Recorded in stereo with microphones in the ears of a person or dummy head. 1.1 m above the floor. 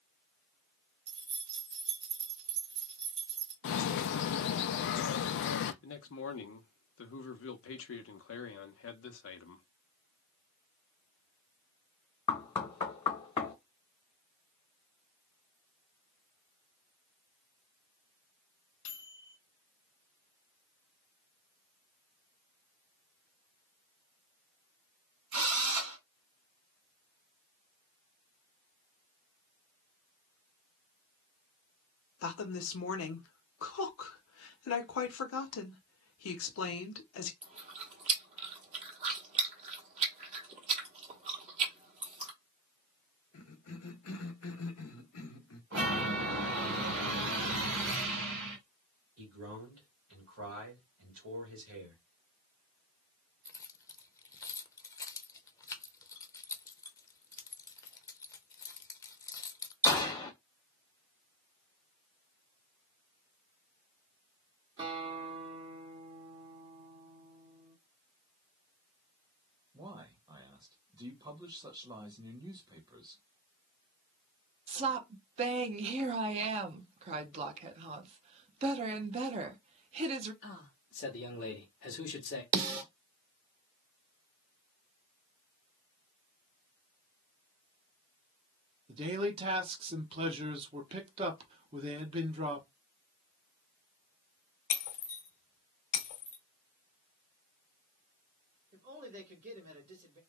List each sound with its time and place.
1.1 s keys jangling: 80° right, 1.7 m
3.6 s a bird: 60° left (ahead or behind), 0.5 m
5.8 s a man speaking: 65° left (ahead or behind), 0.7 m
12.3 s knocking: 30° left (ahead or behind), 1.3 m
18.9 s a microwave: 70° left (ahead or behind), 1.0 m
25.3 s a drill: 70° right (ahead or behind), 1.8 m
32.2 s a woman speaking: 80° left, 0.9 m
37.4 s chewing: 40° right (ahead or behind), 1.0 m
43.3 s a cough: 75° left (ahead or behind), 1.1 m
45.7 s a chime: 80° right, 1.8 m
49.2 s a man speaking: 65° right (ahead or behind), 1.7 m
53.5 s keys jangling: 20° left (ahead or behind), 0.6 m
59.8 s a gunshot: 20° left (ahead or behind), 0.7 m
64.8 s a guitar: 30° right (ahead or behind), 0.9 m
69.7 s a man speaking: 20° right (ahead or behind), 0.8 m
74.7 s a woman speaking: 30° right (ahead or behind), 0.6 m
80.4 s a man speaking: 45° left (ahead or behind), 1.0 m
82.5 s a snare drum: 50° right (ahead or behind), 1.4 m
88.9 s a man speaking: 30° right (ahead or behind), 0.8 m
94.7 s breaking glass: 40° left (ahead or behind), 1.1 m
98.7 s a man speaking: 40° right (ahead or behind), 1.4 m